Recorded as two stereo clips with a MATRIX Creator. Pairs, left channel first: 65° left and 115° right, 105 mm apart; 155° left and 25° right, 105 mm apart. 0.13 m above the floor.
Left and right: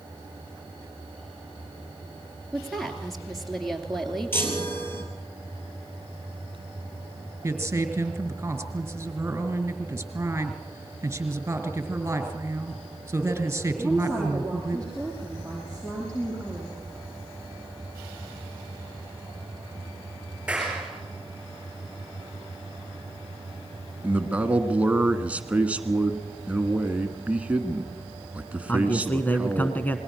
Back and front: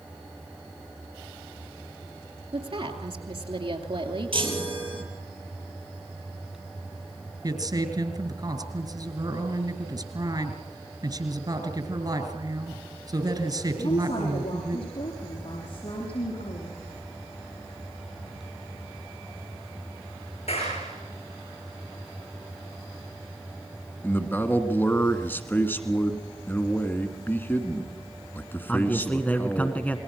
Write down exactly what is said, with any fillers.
What's that? Asked Miss Lydia politely. He had saved him from the consequences of her own iniquitous crime, and she was about to give her life for him, so that his safety might be more complete. In the battle blur, his face would, in a way, be hidden, like the face Obviously, of they would come together.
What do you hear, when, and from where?
2.5 s a woman speaking: 20° right, 2.5 m
4.3 s a chime: straight ahead, 3.5 m
7.4 s a woman speaking: 55° right, 2.5 m
13.8 s a woman speaking: 145° left, 6 m
20.5 s a clap: 165° left, 7.5 m
24.0 s a man speaking: 170° right, 1.5 m
28.7 s a man speaking: 110° left, 1.1 m